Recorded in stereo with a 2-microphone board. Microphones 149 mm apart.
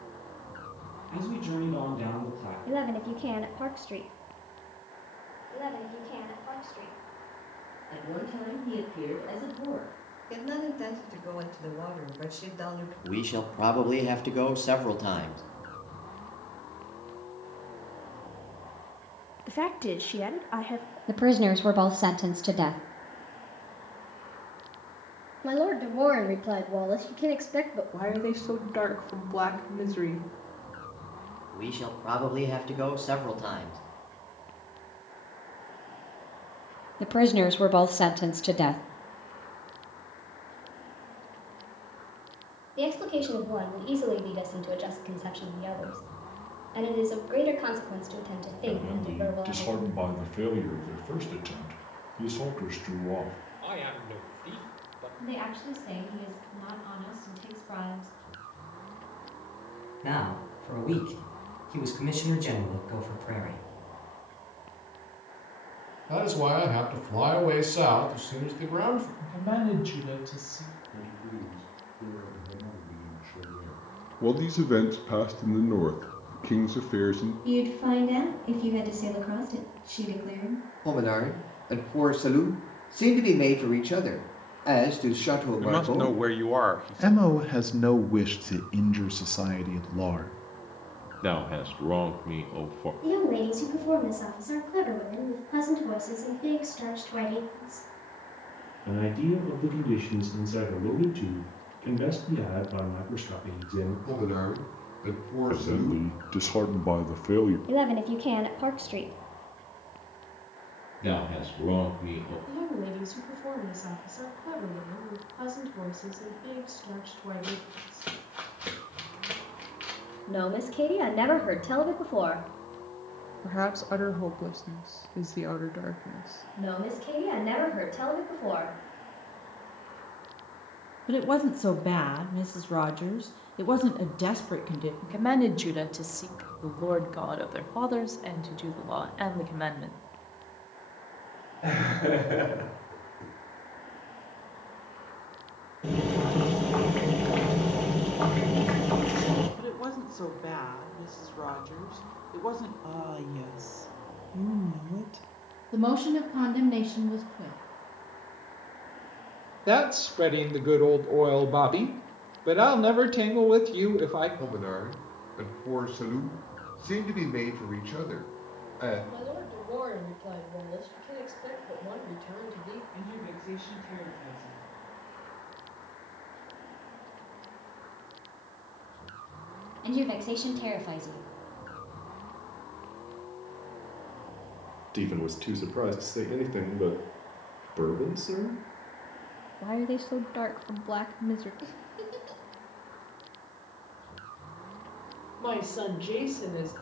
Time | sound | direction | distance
1.1 | a man speaking | 70° left (ahead or behind) | 6 m
2.7 | a woman speaking | 40° right (ahead or behind) | 0.9 m
5.5 | a woman speaking | 30° left (ahead or behind) | 3 m
7.9 | a woman speaking | 65° left (ahead or behind) | 3.5 m
10.3 | a woman speaking | 15° left (ahead or behind) | 2.5 m
13.0 | a man speaking | 55° left (ahead or behind) | 1.0 m
19.5 | a woman speaking | 10° left (ahead or behind) | 0.7 m
21.1 | a woman speaking | 30° right (ahead or behind) | 0.6 m
25.4 | a woman speaking | 15° right (ahead or behind) | 0.9 m
27.9 | a woman speaking | 20° left (ahead or behind) | 1.3 m
31.5 | a man speaking | 10° left (ahead or behind) | 1.7 m
37.0 | a woman speaking | 35° left (ahead or behind) | 0.7 m
42.8 | a woman speaking | 40° right (ahead or behind) | 2.5 m
48.7 | a man speaking | 5° left (ahead or behind) | 3 m
53.6 | a man speaking | 60° right (ahead or behind) | 1.5 m
55.2 | a woman speaking | 35° left (ahead or behind) | 3.5 m
60.0 | a man speaking | 80° left | 3.5 m
66.1 | a man speaking | 60° right (ahead or behind) | 2.0 m
69.2 | a woman speaking | 40° left (ahead or behind) | 4.5 m
70.9 | a man speaking | 75° left (ahead or behind) | 5 m
74.2 | a man speaking | 20° left (ahead or behind) | 0.6 m
77.4 | a woman speaking | 65° right (ahead or behind) | 1.9 m
80.8 | a man speaking | 30° left (ahead or behind) | 1.4 m
85.6 | a man speaking | centre (ahead or behind) | 0.7 m
87.0 | a man speaking | 5° left (ahead or behind) | 0.8 m
91.2 | a man speaking | 10° right (ahead or behind) | 0.6 m
93.0 | a woman speaking | 70° left (ahead or behind) | 5.5 m
98.8 | a man speaking | 70° left (ahead or behind) | 6 m
104.0 | a man speaking | 80° left | 5.5 m
105.5 | a man speaking | 20° left (ahead or behind) | 0.7 m
107.7 | a woman speaking | 40° right (ahead or behind) | 0.9 m
111.0 | a man speaking | 75° left (ahead or behind) | 6.5 m
112.5 | a woman speaking | 35° right (ahead or behind) | 2.5 m
117.4 | crumpling | 10° right (ahead or behind) | 2.5 m
120.3 | a woman speaking | 40° left (ahead or behind) | 1.2 m
123.4 | a woman speaking | 20° left (ahead or behind) | 0.6 m
126.6 | a woman speaking | 55° left (ahead or behind) | 3.5 m
131.1 | a woman speaking | 35° left (ahead or behind) | 0.6 m
135.0 | a woman speaking | centre (ahead or behind) | 0.8 m
141.6 | laughter | 80° left | 4 m
145.8 | boiling | 10° left (ahead or behind) | 3 m
149.6 | a woman speaking | 25° left (ahead or behind) | 1.1 m
152.8 | a woman speaking | 45° right (ahead or behind) | 0.7 m
155.7 | a woman speaking | 35° right (ahead or behind) | 1.1 m
159.7 | a woman speaking | 30° right (ahead or behind) | 1.0 m
164.4 | a man speaking | 10° left (ahead or behind) | 2 m
169.1 | a woman speaking | 30° right (ahead or behind) | 2.5 m
172.9 | a woman speaking | 85° left | 5 m
179.8 | a woman speaking | 30° right (ahead or behind) | 1.3 m
184.9 | a man speaking | 50° right (ahead or behind) | 1.5 m
189.6 | a woman speaking | 30° left (ahead or behind) | 0.7 m
191.6 | a giggle | 40° right (ahead or behind) | 1.2 m
195.4 | a woman speaking | 35° left (ahead or behind) | 2 m